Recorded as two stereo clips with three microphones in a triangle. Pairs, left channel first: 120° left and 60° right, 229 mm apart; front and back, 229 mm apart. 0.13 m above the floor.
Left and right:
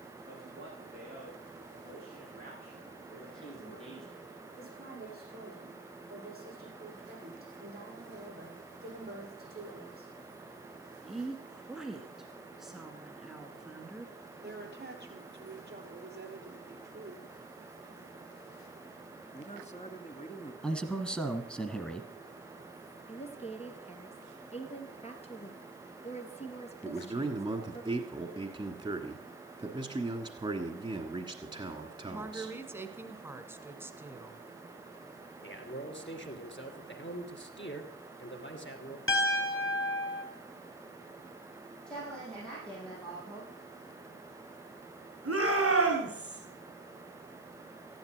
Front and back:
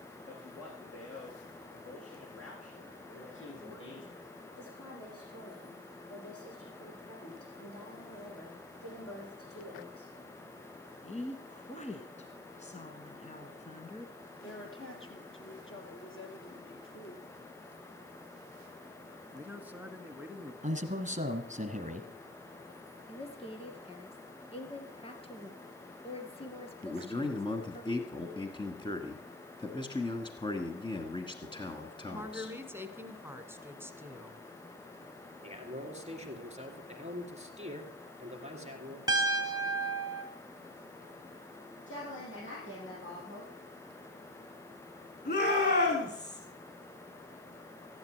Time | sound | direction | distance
0.3 | a man speaking | 5° right | 9 m
3.2 | a man speaking | 35° left | 6 m
4.5 | a woman speaking | 15° right | 9 m
11.0 | a woman speaking | 30° left | 1.3 m
14.4 | a woman speaking | 20° right | 3.5 m
19.3 | a man speaking | 105° left | 1.2 m
20.6 | a man speaking | 155° right | 1.3 m
23.1 | a woman speaking | 65° left | 2.5 m
26.8 | a man speaking | 25° right | 1.3 m
32.1 | a woman speaking | 120° right | 1.2 m
35.4 | a man speaking | 125° left | 2.5 m
39.1 | a piano | 105° left | 2 m
41.9 | a woman speaking | 35° left | 5.5 m
45.2 | a shout | 45° right | 7 m